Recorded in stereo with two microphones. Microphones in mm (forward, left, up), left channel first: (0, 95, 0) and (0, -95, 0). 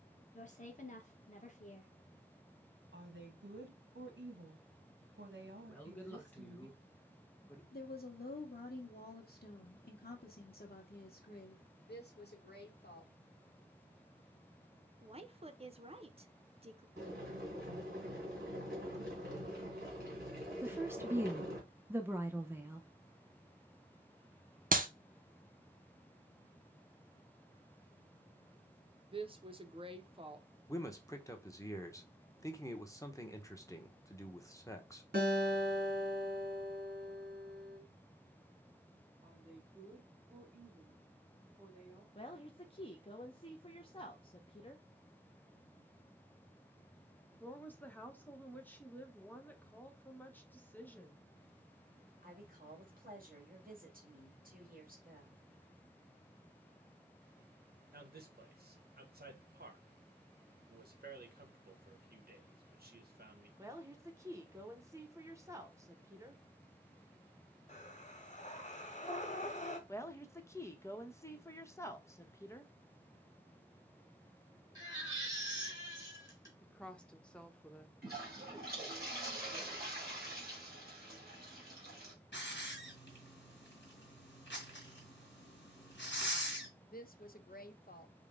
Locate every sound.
0.3 s a woman speaking: 40° left (ahead or behind), 1.1 m
2.9 s a woman speaking: 75° right (ahead or behind), 1.1 m
5.7 s a man speaking: 10° left (ahead or behind), 1.3 m
7.7 s a woman speaking: 55° left (ahead or behind), 1.4 m
11.9 s a woman speaking: 60° left (ahead or behind), 1.3 m
15.0 s a woman speaking: 30° right (ahead or behind), 0.6 m
17.0 s boiling: 55° right (ahead or behind), 2.5 m
20.6 s a woman speaking: 10° right (ahead or behind), 0.5 m
24.7 s a clap: 45° right (ahead or behind), 0.6 m
29.1 s a woman speaking: 30° right (ahead or behind), 0.6 m
30.7 s a man speaking: 15° left (ahead or behind), 0.8 m
35.1 s a guitar: 55° right (ahead or behind), 2.5 m
39.2 s a woman speaking: 25° right (ahead or behind), 1.4 m
42.1 s a woman speaking: 30° left (ahead or behind), 0.5 m
47.4 s a woman speaking: 10° left (ahead or behind), 0.8 m
52.2 s a woman speaking: 50° right (ahead or behind), 1.8 m
57.9 s a man speaking: 55° right (ahead or behind), 1.1 m
63.6 s a woman speaking: 15° right (ahead or behind), 0.8 m
67.7 s breathing: 40° left (ahead or behind), 1.0 m
69.9 s a woman speaking: 15° left (ahead or behind), 0.8 m
74.8 s a baby crying: 20° right (ahead or behind), 2 m
76.6 s a woman speaking: 5° left (ahead or behind), 0.5 m
78.0 s a toilet flushing: 55° right (ahead or behind), 2 m
82.3 s a hiss: 70° left (ahead or behind), 1.9 m
86.9 s a woman speaking: 50° left (ahead or behind), 0.6 m